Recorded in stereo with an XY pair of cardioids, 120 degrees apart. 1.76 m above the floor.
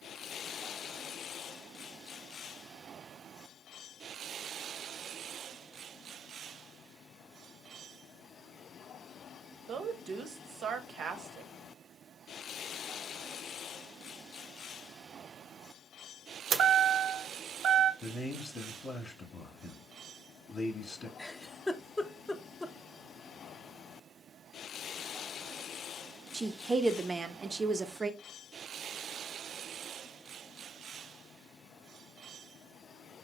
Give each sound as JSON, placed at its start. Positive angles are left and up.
{"t": 9.7, "sound": "a woman speaking", "azimuth_deg": -55, "distance_m": 0.8}
{"t": 16.5, "sound": "a chime", "azimuth_deg": -55, "distance_m": 0.6}
{"t": 18.0, "sound": "a man speaking", "azimuth_deg": 35, "distance_m": 0.8}
{"t": 21.2, "sound": "a giggle", "azimuth_deg": 10, "distance_m": 0.6}
{"t": 26.3, "sound": "a woman speaking", "azimuth_deg": -30, "distance_m": 0.5}